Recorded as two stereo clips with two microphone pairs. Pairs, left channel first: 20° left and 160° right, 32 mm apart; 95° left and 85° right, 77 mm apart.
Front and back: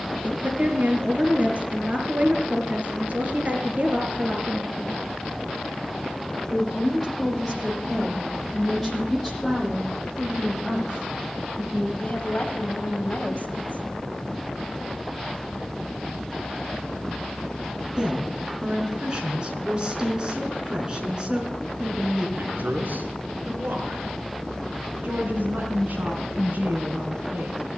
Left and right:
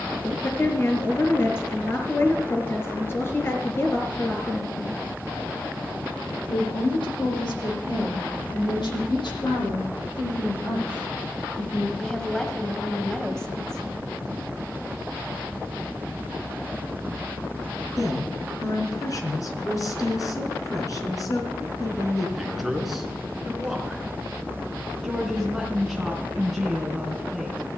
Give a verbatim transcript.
He put their hands over her lips and laughed away her protest until she had to give up her laughing at them. They agreed to go this way home, and when she reached Flower, thinking of Elf, thinking they had let him go in the meadow since. Then her impressions were still so fresh and so quickly renewed. Dangerous? And why? George's mutton chop congealed on the plate.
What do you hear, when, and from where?
0.1 s a woman speaking: 155° left, 4.5 m
6.5 s a woman speaking: 105° left, 9 m
12.0 s a woman speaking: 20° left, 1.5 m
18.0 s a woman speaking: 135° left, 4.5 m
22.4 s a man speaking: 170° right, 3.5 m
25.0 s a woman speaking: 170° right, 3 m